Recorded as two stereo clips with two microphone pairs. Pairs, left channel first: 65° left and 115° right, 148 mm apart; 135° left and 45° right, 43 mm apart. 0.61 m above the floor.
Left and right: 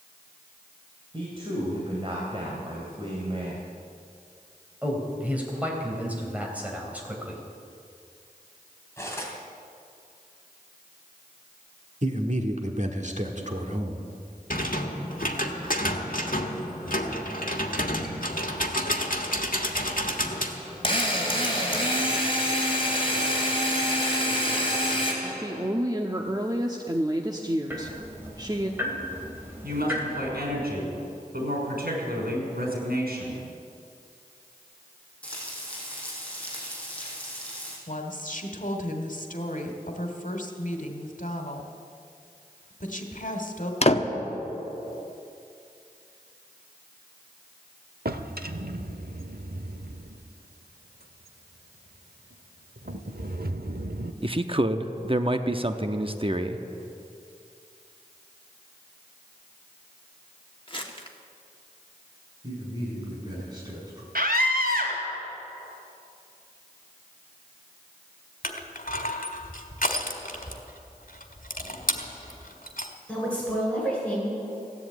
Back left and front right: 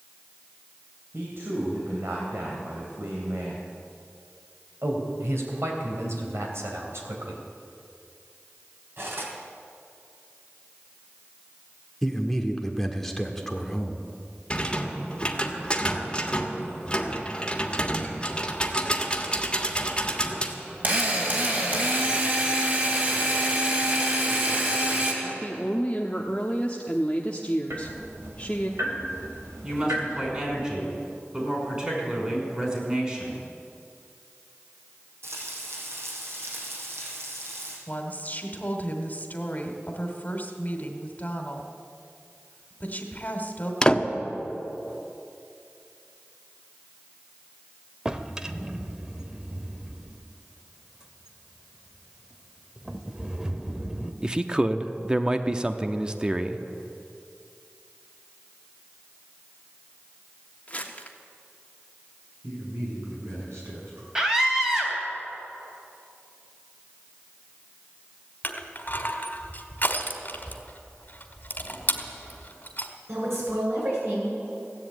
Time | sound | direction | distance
1.1 | a man speaking | 65° right | 3 m
4.8 | a man speaking | 35° right | 3 m
9.0 | cutlery clinking | 10° right | 3 m
12.0 | a man speaking | 140° right | 1.6 m
14.5 | a rattle | 70° left | 1.4 m
20.8 | a drill | 10° left | 3.5 m
25.2 | a woman speaking | 170° right | 0.9 m
27.7 | ticking | 40° right | 2.5 m
29.6 | a woman speaking | 110° right | 5.5 m
35.2 | frying | 20° right | 4.5 m
37.9 | a woman speaking | 90° left | 1.7 m
43.8 | a door slam | 70° left | 0.9 m
48.0 | a drawer | 115° right | 0.8 m
54.2 | a man speaking | 95° right | 0.7 m
60.7 | crumpling | 100° left | 1.5 m
62.4 | a man speaking | 55° right | 7.5 m
64.2 | a scream | 115° right | 4 m
68.4 | crushing | 90° left | 1.5 m
73.1 | a woman speaking | 20° right | 8 m